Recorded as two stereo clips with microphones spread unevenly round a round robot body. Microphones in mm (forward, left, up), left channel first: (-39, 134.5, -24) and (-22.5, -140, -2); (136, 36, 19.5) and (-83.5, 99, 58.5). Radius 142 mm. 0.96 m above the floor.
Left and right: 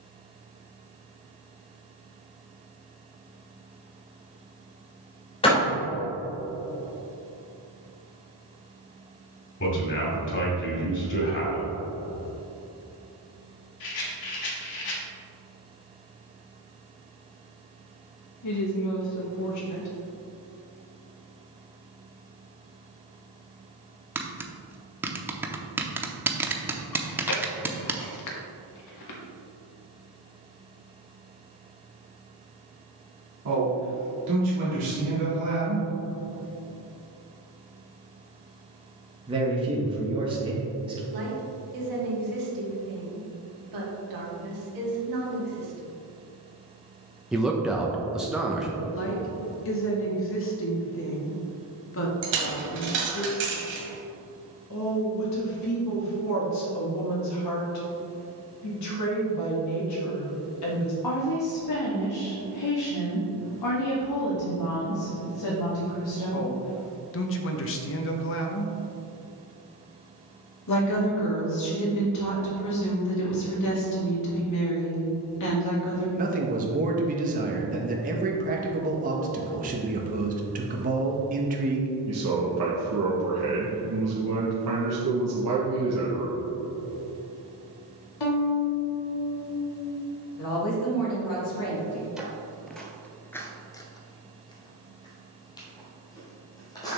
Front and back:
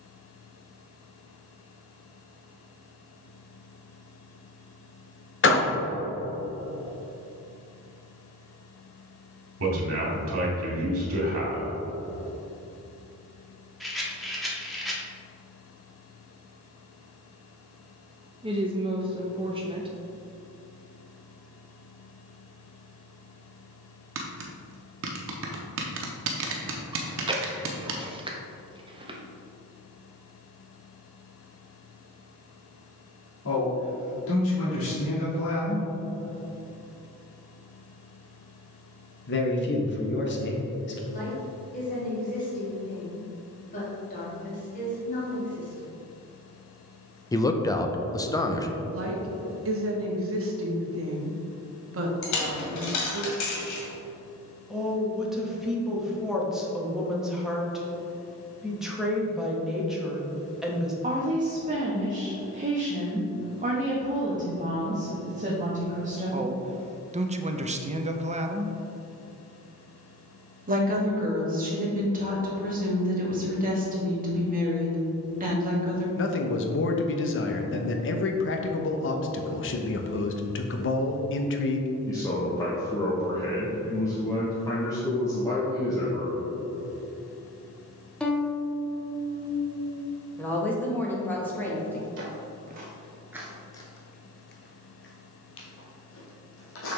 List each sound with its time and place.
5.4 s a door slam: 20° left, 2 m
9.6 s a man speaking: 145° left, 2 m
13.8 s a rattle: 75° left, 1.4 m
18.4 s a woman speaking: 90° left, 0.9 m
24.1 s tapping: 165° right, 0.7 m
26.9 s chewing: 90° left, 1.2 m
33.5 s a man speaking: 45° right, 1.9 m
39.3 s a man speaking: 15° right, 1.4 m
41.1 s a woman speaking: 70° right, 2.5 m
47.3 s a man speaking: 10° left, 0.6 m
48.9 s a woman speaking: 135° left, 1.4 m
52.2 s a dropped coin: 40° right, 1.8 m
54.7 s a woman speaking: 70° left, 1.8 m
61.0 s a woman speaking: 105° left, 1.4 m
66.3 s a man speaking: 100° left, 0.8 m
70.7 s a woman speaking: 110° left, 2.5 m
76.2 s a man speaking: 25° right, 0.9 m
82.1 s a man speaking: 80° right, 1.0 m
88.2 s a violin: 70° left, 1.3 m
90.4 s a woman speaking: 60° left, 1.6 m
92.2 s footsteps: 170° right, 1.6 m; by 97.0 s 15° left, 3 m